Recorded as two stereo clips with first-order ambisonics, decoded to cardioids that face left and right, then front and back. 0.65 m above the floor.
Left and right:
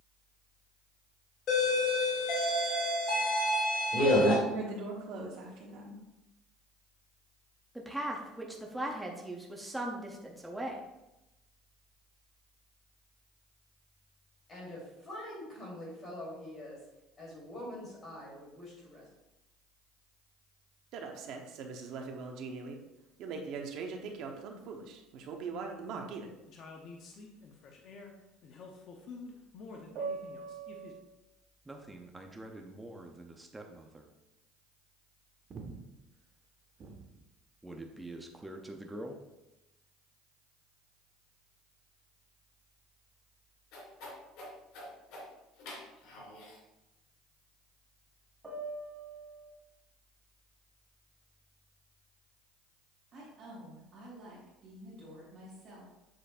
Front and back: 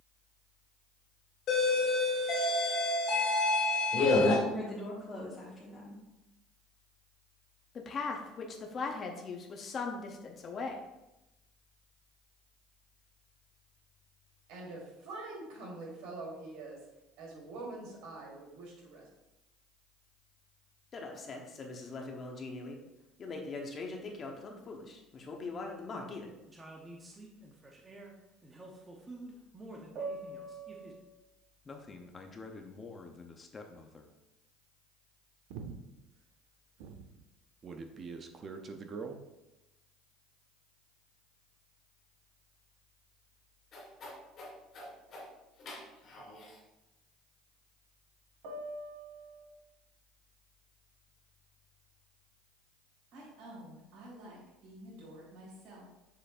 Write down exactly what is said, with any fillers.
Yeah, that. Heard the door close after them. The path which the Flatheads used was some distance away. And a fine comely fellow he is, as a woman's eye would wish to rest. Shut up, Seth, said Missus Leffingwell genially. You'll make the young stranger think you're plumb foolish, which won't be wide of the mark either. The child needs sleep and fresh air and healthful food more than anything else. If his... Nothing I dreaded more than a stepmother. Would it be as clear to the girl?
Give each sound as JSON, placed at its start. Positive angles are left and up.
{"t": 1.5, "sound": "a doorbell", "azimuth_deg": 45, "distance_m": 2.5}
{"t": 4.5, "sound": "a woman speaking", "azimuth_deg": -75, "distance_m": 1.4}
{"t": 7.8, "sound": "a woman speaking", "azimuth_deg": -5, "distance_m": 0.6}
{"t": 14.5, "sound": "a woman speaking", "azimuth_deg": 155, "distance_m": 3.0}
{"t": 20.9, "sound": "a man speaking", "azimuth_deg": -60, "distance_m": 1.0}
{"t": 26.5, "sound": "a man speaking", "azimuth_deg": 110, "distance_m": 0.8}
{"t": 29.9, "sound": "a piano", "azimuth_deg": -135, "distance_m": 1.6}
{"t": 31.6, "sound": "a man speaking", "azimuth_deg": -25, "distance_m": 0.6}
{"t": 35.5, "sound": "breathing", "azimuth_deg": -155, "distance_m": 0.6}
{"t": 37.6, "sound": "a man speaking", "azimuth_deg": -170, "distance_m": 0.5}
{"t": 43.7, "sound": "a whoosh", "azimuth_deg": 60, "distance_m": 2.5}
{"t": 48.4, "sound": "a piano", "azimuth_deg": -170, "distance_m": 1.3}
{"t": 53.1, "sound": "a woman speaking", "azimuth_deg": -150, "distance_m": 3.5}